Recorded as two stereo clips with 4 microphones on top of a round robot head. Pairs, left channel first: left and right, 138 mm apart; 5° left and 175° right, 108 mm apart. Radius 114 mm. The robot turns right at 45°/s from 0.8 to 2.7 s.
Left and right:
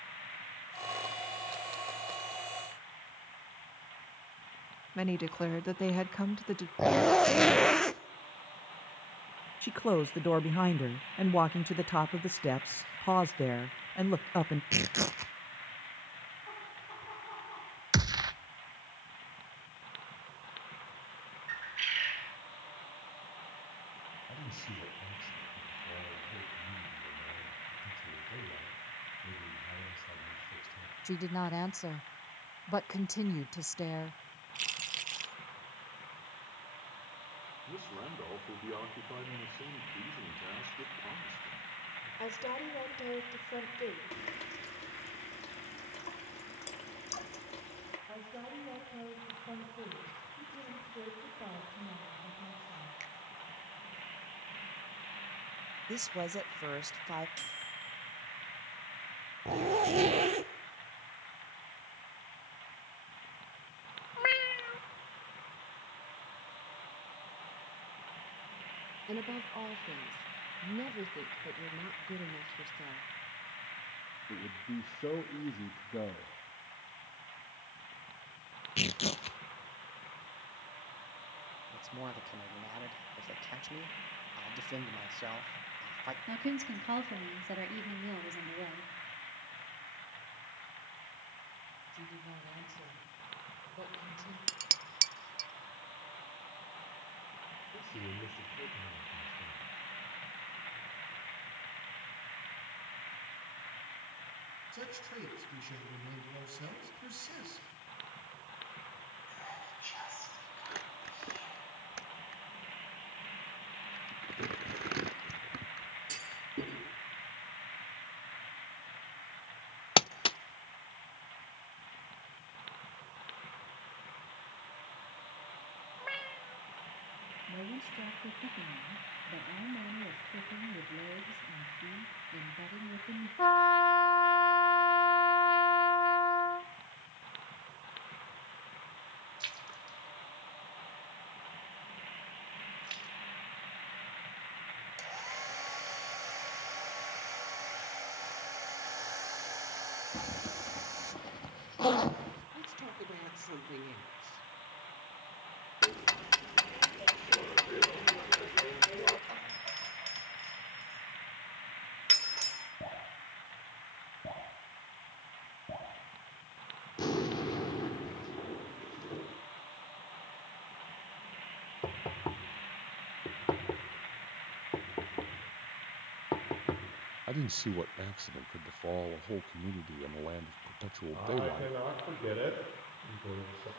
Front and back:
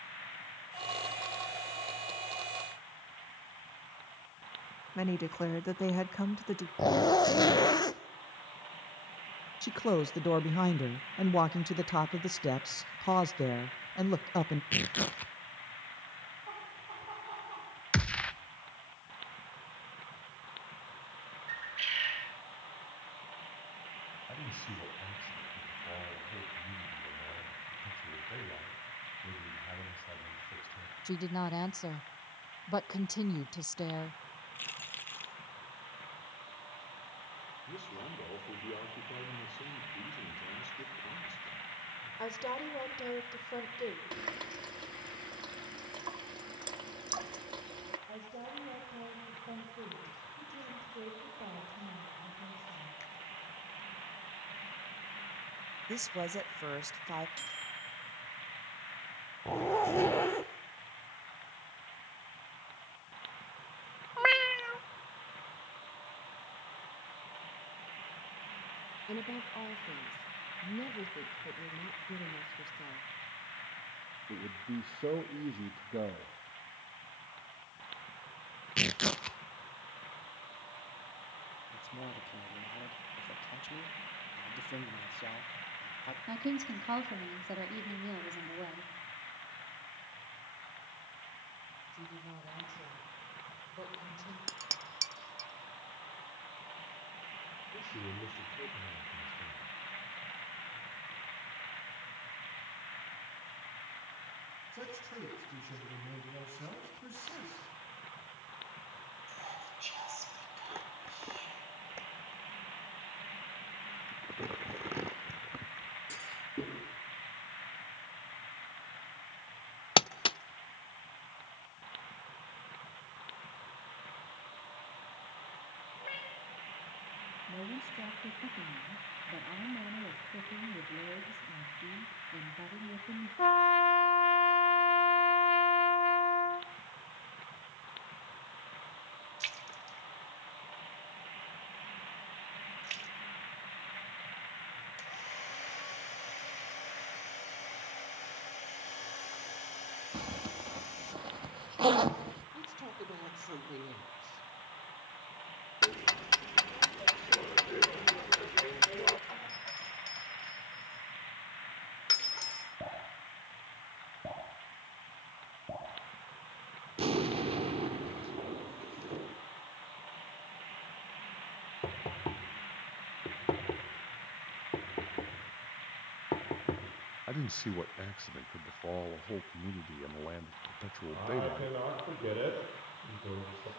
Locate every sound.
5.0 s a woman speaking: 15° left, 0.7 m
6.8 s a zipper: 5° left, 0.7 m
9.6 s a man speaking: 20° left, 0.6 m
14.7 s tearing paper: 50° right, 0.7 m
16.5 s laughter: 160° left, 6 m
17.9 s a gunshot: 65° right, 0.7 m
21.5 s a bird: 135° right, 3 m
24.3 s a man speaking: 80° left, 5.5 m
31.1 s a woman speaking: 30° left, 0.5 m
34.5 s keys jangling: 70° right, 0.8 m
37.7 s a man speaking: 20° right, 3 m
42.2 s a woman speaking: 55° left, 3.5 m
44.1 s a running tap: 140° left, 1.3 m
48.1 s a woman speaking: 170° right, 5 m
53.0 s a finger snap: 65° right, 2.5 m
55.9 s a woman speaking: 135° right, 0.7 m
57.4 s a microwave: 130° right, 4 m
59.5 s a zipper: 70° right, 0.5 m
64.2 s a cat meowing: 95° left, 0.6 m
69.1 s a woman speaking: 35° right, 1.4 m
74.3 s a man speaking: 155° left, 1.1 m
78.8 s tearing paper: 85° left, 0.9 m
81.7 s a man speaking: 30° right, 1.6 m
86.3 s a woman speaking: 125° right, 2.5 m
91.9 s a woman speaking: 120° right, 4.5 m
94.5 s dishes clattering: 110° right, 0.6 m
97.7 s a man speaking: 55° left, 3 m
104.7 s a man speaking: 105° right, 6.5 m
109.3 s whispering: 170° left, 8.5 m
110.7 s crumpling: 100° right, 0.8 m
116.1 s a clunk: 70° right, 8 m
120.0 s crumpling: 40° left, 0.6 m
126.0 s a cat meowing: 5° right, 1.8 m
127.5 s a woman speaking: 110° right, 2 m
133.4 s a trumpet: 30° left, 0.5 m
139.4 s a splash: 150° right, 1.2 m
145.0 s a hair dryer: 20° right, 1.9 m
150.1 s a zipper: 150° left, 1.8 m
152.5 s a man speaking: 120° right, 2.5 m
155.8 s ticking: 40° left, 0.9 m
159.3 s a doorbell: 55° right, 5 m
162.8 s dripping: 130° left, 8 m
167.0 s an explosion: 155° left, 2 m
171.8 s knocking: 35° left, 1.7 m
177.3 s a man speaking: 70° right, 0.6 m
181.1 s a man speaking: 145° right, 4.5 m